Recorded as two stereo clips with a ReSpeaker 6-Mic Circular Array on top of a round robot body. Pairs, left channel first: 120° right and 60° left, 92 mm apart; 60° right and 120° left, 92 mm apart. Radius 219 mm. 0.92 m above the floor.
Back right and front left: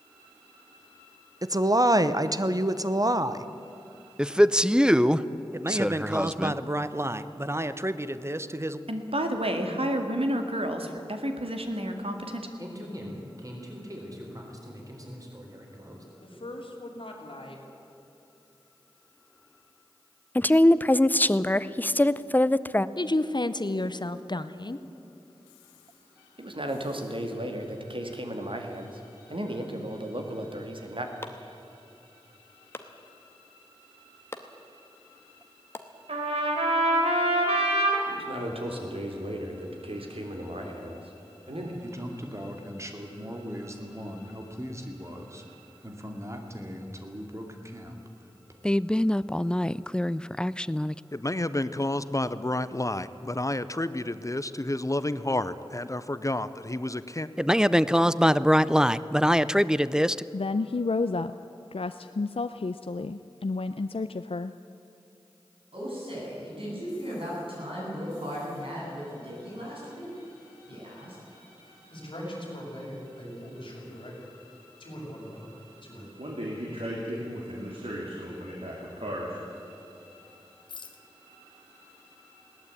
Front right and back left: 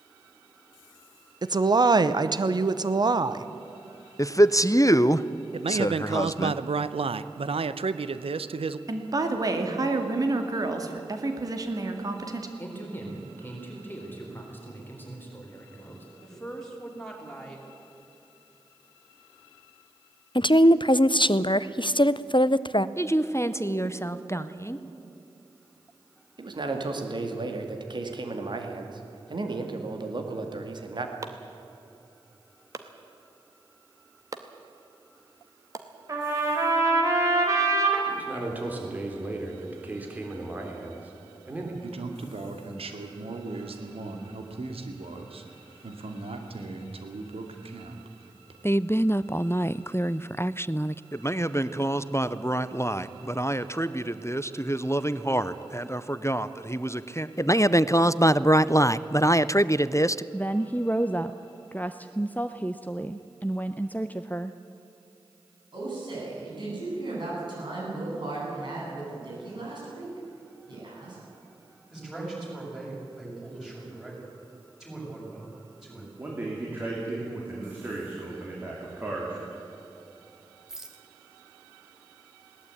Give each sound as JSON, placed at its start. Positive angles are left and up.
{"t": 1.4, "sound": "a woman speaking", "azimuth_deg": 95, "distance_m": 1.2}
{"t": 4.2, "sound": "a man speaking", "azimuth_deg": -20, "distance_m": 0.8}
{"t": 5.5, "sound": "a man speaking", "azimuth_deg": 120, "distance_m": 0.8}
{"t": 8.9, "sound": "a woman speaking", "azimuth_deg": 70, "distance_m": 2.0}
{"t": 12.6, "sound": "a man speaking", "azimuth_deg": 5, "distance_m": 4.0}
{"t": 16.2, "sound": "a woman speaking", "azimuth_deg": -145, "distance_m": 4.0}
{"t": 20.4, "sound": "a woman speaking", "azimuth_deg": -50, "distance_m": 0.8}
{"t": 23.0, "sound": "a woman speaking", "azimuth_deg": -110, "distance_m": 1.2}
{"t": 26.4, "sound": "a man speaking", "azimuth_deg": 85, "distance_m": 2.5}
{"t": 31.2, "sound": "chopping", "azimuth_deg": 175, "distance_m": 0.9}
{"t": 36.1, "sound": "a trumpet", "azimuth_deg": 60, "distance_m": 2.5}
{"t": 38.1, "sound": "a man speaking", "azimuth_deg": 45, "distance_m": 3.5}
{"t": 41.8, "sound": "a man speaking", "azimuth_deg": 120, "distance_m": 2.5}
{"t": 48.6, "sound": "a woman speaking", "azimuth_deg": -50, "distance_m": 0.6}
{"t": 51.1, "sound": "a man speaking", "azimuth_deg": -100, "distance_m": 1.0}
{"t": 57.4, "sound": "a man speaking", "azimuth_deg": -20, "distance_m": 0.7}
{"t": 60.3, "sound": "a woman speaking", "azimuth_deg": -135, "distance_m": 0.5}
{"t": 65.7, "sound": "a woman speaking", "azimuth_deg": 85, "distance_m": 9.0}
{"t": 71.9, "sound": "a man speaking", "azimuth_deg": -155, "distance_m": 7.0}
{"t": 76.2, "sound": "a man speaking", "azimuth_deg": 50, "distance_m": 3.5}
{"t": 80.7, "sound": "a rattle", "azimuth_deg": -155, "distance_m": 1.2}